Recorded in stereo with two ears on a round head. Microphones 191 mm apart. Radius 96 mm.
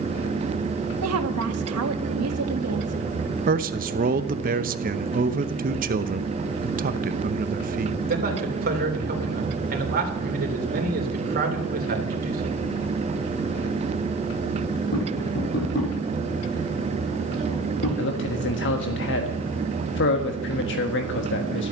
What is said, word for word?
They have a vast talent for music and dancing. Ursus rolled the bearskin over the two children and tucked it under their feet. Zephyr took pleasure in helping them, and at last permitted as many as could crowd into his head to do so. He looked at his intelligent head, furrowed with premature wrinkles that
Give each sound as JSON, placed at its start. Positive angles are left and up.
{"t": 1.0, "sound": "a woman speaking", "side_deg": -75, "distance_m": 1.7}
{"t": 3.5, "sound": "a man speaking", "side_deg": -40, "distance_m": 0.8}
{"t": 8.1, "sound": "a man speaking", "side_deg": -45, "distance_m": 3.0}
{"t": 14.9, "sound": "tapping", "side_deg": 50, "distance_m": 8.5}
{"t": 18.0, "sound": "a man speaking", "side_deg": 55, "distance_m": 1.5}